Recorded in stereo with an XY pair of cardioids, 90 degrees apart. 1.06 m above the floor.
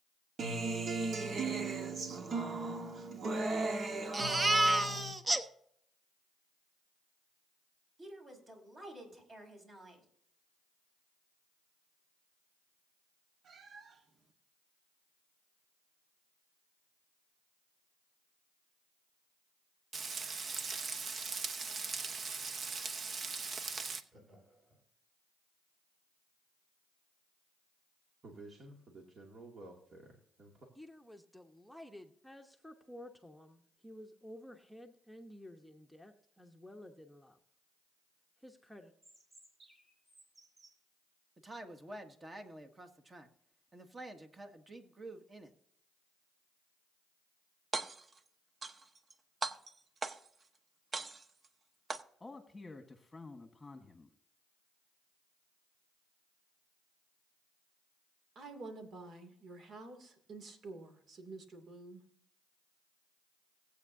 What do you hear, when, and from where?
0.4 s a guitar: 55° right, 1.4 m
4.1 s a baby crying: 25° right, 1.0 m
8.0 s a woman speaking: 40° right, 5.5 m
13.4 s a cat meowing: 65° right, 1.3 m
19.9 s frying: 50° right, 1.0 m
24.1 s laughter: 40° right, 8.5 m
28.2 s a man speaking: 50° right, 2 m
30.8 s a woman speaking: 5° right, 1.1 m
32.2 s a woman speaking: straight ahead, 1.1 m
39.0 s a bird: 40° right, 4.5 m
41.4 s a man speaking: 30° right, 1.8 m
47.7 s hammering: 40° right, 0.8 m
52.2 s a man speaking: 15° left, 1.4 m
58.4 s a woman speaking: 65° right, 2.5 m